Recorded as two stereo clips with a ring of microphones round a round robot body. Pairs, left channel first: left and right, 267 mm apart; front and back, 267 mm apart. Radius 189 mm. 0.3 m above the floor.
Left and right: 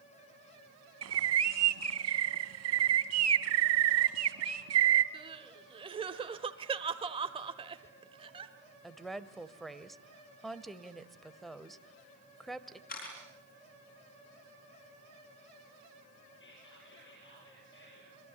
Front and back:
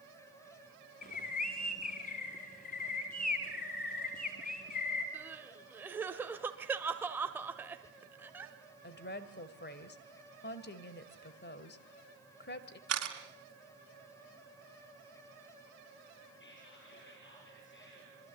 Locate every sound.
1.0 s a bird: 65° right, 1.4 m
5.1 s crying: 110° right, 1.3 m
8.8 s a woman speaking: straight ahead, 1.6 m
12.9 s a camera shutter: 155° left, 4.5 m
16.4 s whispering: 45° left, 7 m